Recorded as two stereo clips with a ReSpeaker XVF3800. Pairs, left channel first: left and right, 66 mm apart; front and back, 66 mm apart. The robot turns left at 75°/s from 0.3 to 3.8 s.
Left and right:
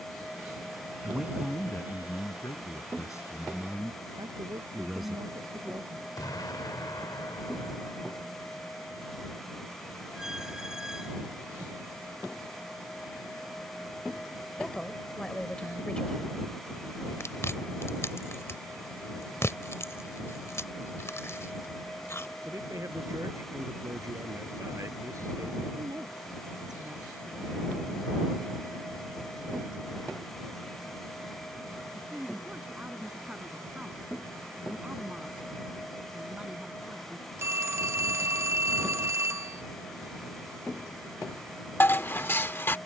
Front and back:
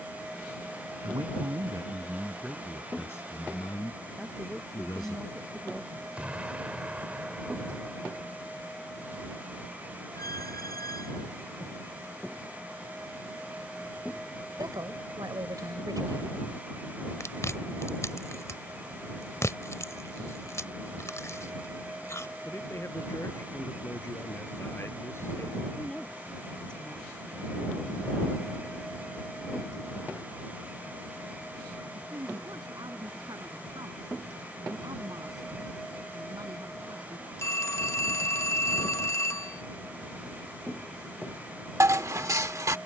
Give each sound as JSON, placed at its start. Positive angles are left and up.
{"t": 1.0, "sound": "a man speaking", "azimuth_deg": -155}
{"t": 4.2, "sound": "a woman speaking", "azimuth_deg": -90}
{"t": 6.2, "sound": "an explosion", "azimuth_deg": 110}
{"t": 10.2, "sound": "a squeak", "azimuth_deg": -10}
{"t": 14.6, "sound": "a woman speaking", "azimuth_deg": 165}
{"t": 17.2, "sound": "chewing", "azimuth_deg": 40}
{"t": 22.4, "sound": "a man speaking", "azimuth_deg": -50}
{"t": 25.8, "sound": "a woman speaking", "azimuth_deg": -75}
{"t": 31.9, "sound": "a woman speaking", "azimuth_deg": -165}
{"t": 37.4, "sound": "a phone ringing", "azimuth_deg": -40}
{"t": 41.8, "sound": "dishes clattering", "azimuth_deg": 145}